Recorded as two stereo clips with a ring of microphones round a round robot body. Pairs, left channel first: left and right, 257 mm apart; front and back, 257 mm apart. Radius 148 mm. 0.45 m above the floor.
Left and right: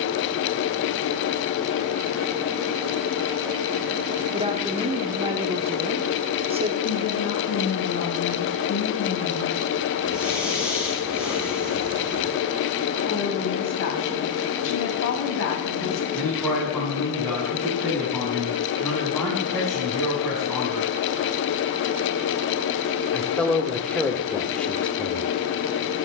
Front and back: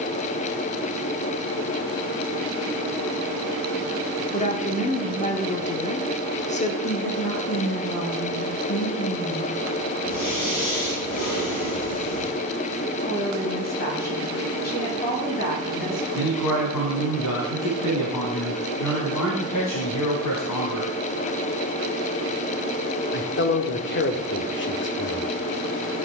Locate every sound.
4.3 s a woman speaking: 40° right, 1.1 m
6.8 s a woman speaking: 40° left, 5 m
10.1 s breathing: 5° right, 3.5 m
13.1 s a woman speaking: 55° left, 4 m
16.1 s a man speaking: straight ahead, 3 m
23.1 s a man speaking: 5° left, 1.2 m